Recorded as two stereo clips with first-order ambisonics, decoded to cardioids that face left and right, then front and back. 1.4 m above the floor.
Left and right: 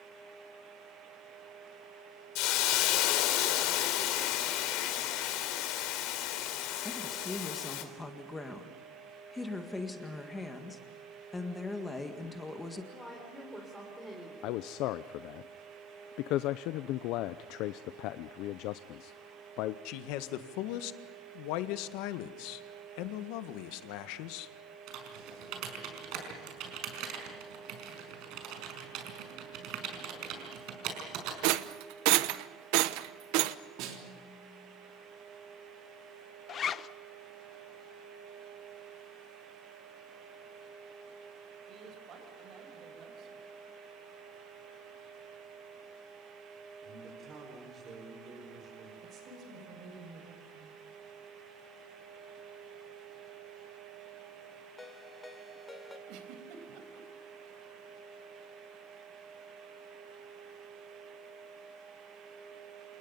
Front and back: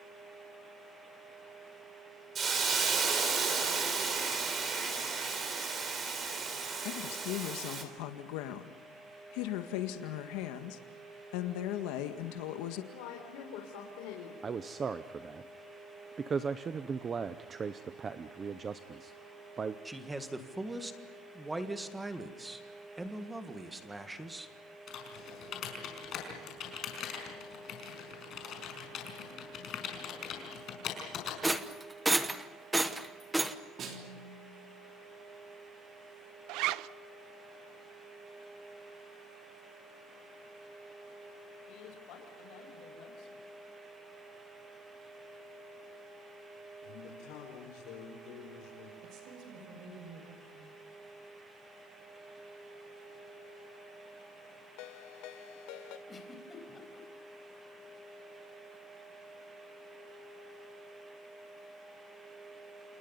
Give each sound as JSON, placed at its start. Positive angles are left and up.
{"t": 2.4, "sound": "a hiss", "azimuth_deg": 115, "distance_m": 3.5}
{"t": 6.8, "sound": "a woman speaking", "azimuth_deg": 10, "distance_m": 1.8}
{"t": 12.9, "sound": "a woman speaking", "azimuth_deg": 0, "distance_m": 4.0}
{"t": 14.4, "sound": "a man speaking", "azimuth_deg": 115, "distance_m": 0.7}
{"t": 19.9, "sound": "a man speaking", "azimuth_deg": 100, "distance_m": 1.6}
{"t": 24.9, "sound": "typing on a keyboard", "azimuth_deg": -55, "distance_m": 5.0}
{"t": 31.4, "sound": "a rattle", "azimuth_deg": -100, "distance_m": 1.0}
{"t": 33.8, "sound": "a snare drum", "azimuth_deg": -120, "distance_m": 3.5}
{"t": 36.5, "sound": "a zipper", "azimuth_deg": 155, "distance_m": 0.6}
{"t": 41.7, "sound": "a man speaking", "azimuth_deg": -35, "distance_m": 6.0}
{"t": 46.8, "sound": "a man speaking", "azimuth_deg": -30, "distance_m": 5.0}
{"t": 49.0, "sound": "a woman speaking", "azimuth_deg": -140, "distance_m": 6.5}
{"t": 54.8, "sound": "a ringtone", "azimuth_deg": 10, "distance_m": 2.0}
{"t": 56.1, "sound": "a giggle", "azimuth_deg": -75, "distance_m": 3.5}